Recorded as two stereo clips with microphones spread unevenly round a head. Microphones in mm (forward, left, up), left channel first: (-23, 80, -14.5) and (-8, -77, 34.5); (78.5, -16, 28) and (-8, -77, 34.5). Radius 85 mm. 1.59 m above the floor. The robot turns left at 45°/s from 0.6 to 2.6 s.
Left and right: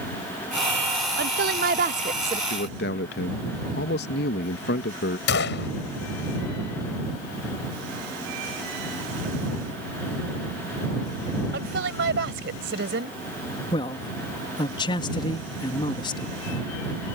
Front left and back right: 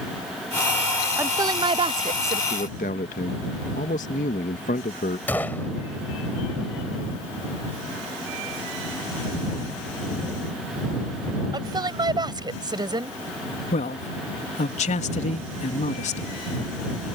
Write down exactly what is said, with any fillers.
I'm filling my basket. She looked down at him, almost kneeling in front of her. I'm filling my basket, citizen. Well, of chastity and modesty.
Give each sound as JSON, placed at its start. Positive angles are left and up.
{"t": 1.2, "sound": "a woman speaking", "azimuth_deg": -80}
{"t": 2.5, "sound": "a man speaking", "azimuth_deg": 65}
{"t": 5.3, "sound": "a gunshot", "azimuth_deg": 115}
{"t": 11.5, "sound": "a woman speaking", "azimuth_deg": -95}
{"t": 13.7, "sound": "a man speaking", "azimuth_deg": 30}